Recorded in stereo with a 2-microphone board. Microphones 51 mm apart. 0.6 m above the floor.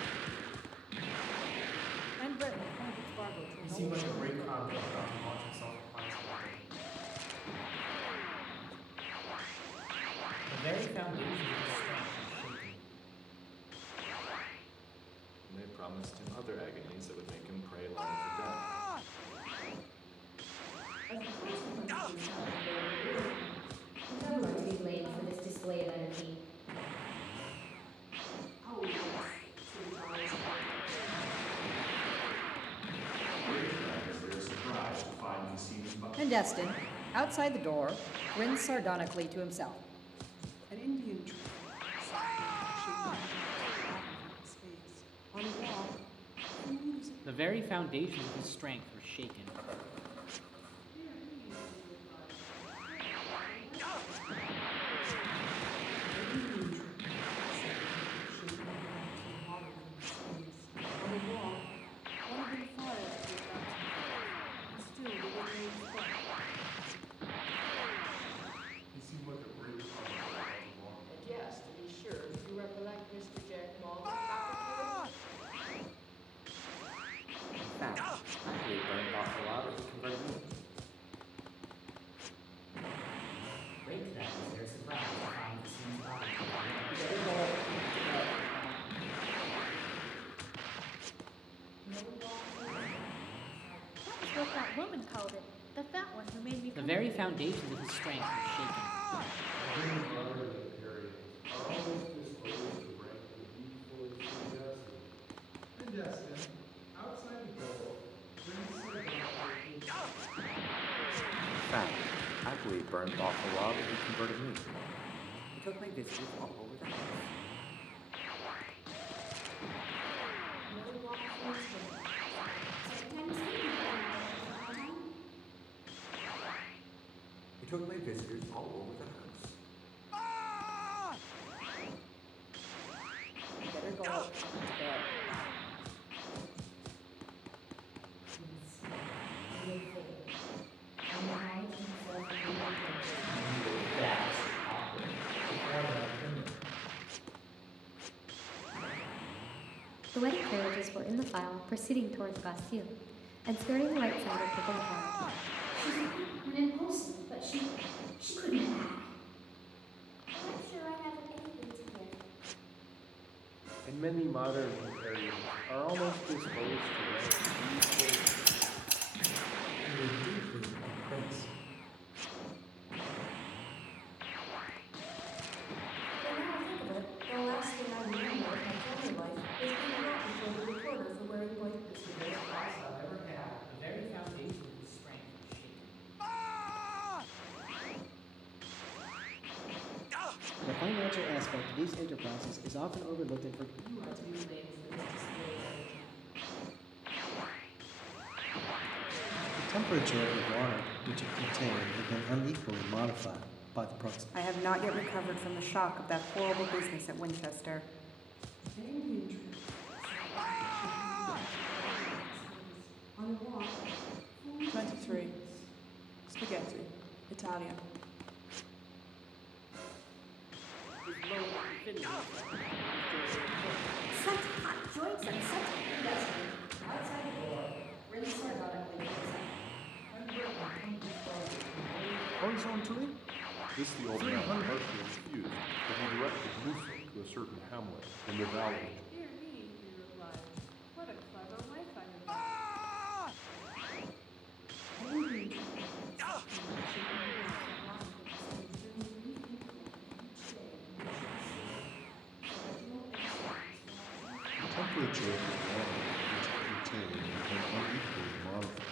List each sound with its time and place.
2.2 s a man speaking: 20° left (ahead or behind), 0.5 m; by 4.6 s 75° left (ahead or behind), 1.9 m
3.6 s a man speaking: 65° right (ahead or behind), 3 m
10.5 s a man speaking: 50° left (ahead or behind), 1.7 m
15.5 s a man speaking: 10° right (ahead or behind), 1.1 m
21.1 s a woman speaking: 65° right (ahead or behind), 2.5 m
24.2 s a woman speaking: 35° right (ahead or behind), 2 m
28.6 s a woman speaking: 60° right (ahead or behind), 4.5 m
33.5 s a man speaking: 20° left (ahead or behind), 6.5 m
36.2 s a woman speaking: 5° right (ahead or behind), 0.6 m
40.7 s a woman speaking: centre (ahead or behind), 1.0 m
47.2 s a man speaking: 25° right (ahead or behind), 0.6 m
49.5 s writing: 40° right (ahead or behind), 1.5 m
50.9 s a woman speaking: 65° left (ahead or behind), 5 m
56.1 s a woman speaking: 55° left (ahead or behind), 1.7 m
62.3 s a woman speaking: 55° left (ahead or behind), 1.0 m
68.9 s a man speaking: 80° right, 3.5 m
71.1 s a woman speaking: 5° left (ahead or behind), 2 m
77.6 s a man speaking: 45° right (ahead or behind), 0.9 m
83.9 s a man speaking: 45° left (ahead or behind), 1.9 m
86.9 s a woman speaking: 60° left (ahead or behind), 1.3 m
91.8 s a woman speaking: 40° right (ahead or behind), 2.5 m
94.1 s a woman speaking: 25° left (ahead or behind), 0.8 m
96.8 s a man speaking: 15° right (ahead or behind), 0.6 m
99.6 s a man speaking: 25° right (ahead or behind), 2.5 m
105.8 s a woman speaking: 25° left (ahead or behind), 6 m
111.5 s a man speaking: 30° left (ahead or behind), 0.6 m
115.6 s a man speaking: 35° left (ahead or behind), 0.8 m
120.7 s a woman speaking: 55° right (ahead or behind), 2.0 m
122.8 s a woman speaking: 80° right, 4 m
127.6 s a man speaking: 45° left (ahead or behind), 1.6 m
133.6 s a woman speaking: 45° right (ahead or behind), 0.8 m
138.4 s a woman speaking: 55° left (ahead or behind), 5 m
143.3 s a man speaking: 30° left (ahead or behind), 2.0 m
150.1 s a woman speaking: 10° right (ahead or behind), 0.7 m
155.7 s a woman speaking: 20° right (ahead or behind), 3 m
160.3 s a woman speaking: 55° left (ahead or behind), 3 m
163.8 s a man speaking: 20° right (ahead or behind), 0.7 m
167.3 s scissors: 35° right (ahead or behind), 1.4 m
169.8 s a woman speaking: 65° right (ahead or behind), 1.7 m
176.2 s a woman speaking: 60° left (ahead or behind), 2.5 m
181.8 s a man speaking: 40° left (ahead or behind), 6 m
183.7 s a man speaking: 55° left (ahead or behind), 3.5 m
190.6 s a man speaking: 15° right (ahead or behind), 0.5 m
193.8 s a woman speaking: 60° right (ahead or behind), 5 m
199.6 s a man speaking: 15° left (ahead or behind), 0.7 m
204.3 s a woman speaking: 40° left (ahead or behind), 0.7 m
208.8 s a woman speaking: 10° left (ahead or behind), 5.5 m
214.7 s a woman speaking: centre (ahead or behind), 0.7 m
221.1 s a man speaking: 30° left (ahead or behind), 0.8 m
224.1 s a woman speaking: 50° right (ahead or behind), 1.5 m
225.9 s a woman speaking: 50° right (ahead or behind), 4.5 m
230.1 s a man speaking: 70° left (ahead or behind), 2.5 m
232.4 s a man speaking: 15° right (ahead or behind), 0.6 m
233.8 s a man speaking: 35° right (ahead or behind), 0.8 m
239.1 s a woman speaking: 40° left (ahead or behind), 1.3 m
245.0 s a woman speaking: 25° right (ahead or behind), 1.1 m
248.8 s a woman speaking: 20° left (ahead or behind), 6.5 m
254.6 s a man speaking: 10° left (ahead or behind), 0.9 m